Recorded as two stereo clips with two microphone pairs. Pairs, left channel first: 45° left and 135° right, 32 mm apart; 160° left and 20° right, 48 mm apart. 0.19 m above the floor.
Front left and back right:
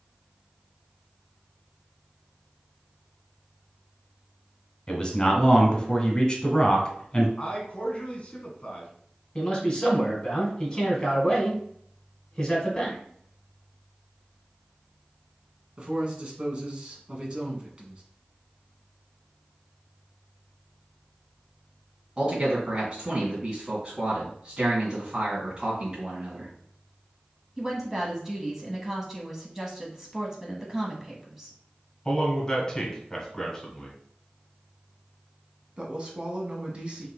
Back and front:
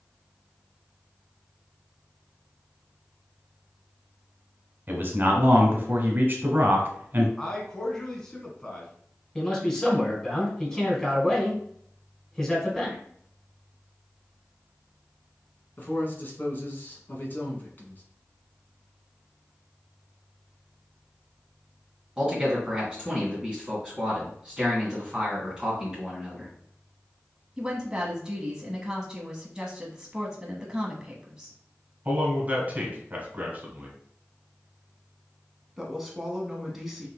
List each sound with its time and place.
4.9 s a man speaking: 10° right, 1.3 m
7.4 s a man speaking: 90° left, 1.8 m
9.3 s a man speaking: 95° left, 1.7 m
15.8 s a man speaking: 175° right, 1.5 m
22.2 s a man speaking: 85° right, 1.9 m
27.6 s a woman speaking: 80° right, 1.0 m
32.0 s a man speaking: 20° right, 1.7 m
35.8 s a woman speaking: 100° right, 1.4 m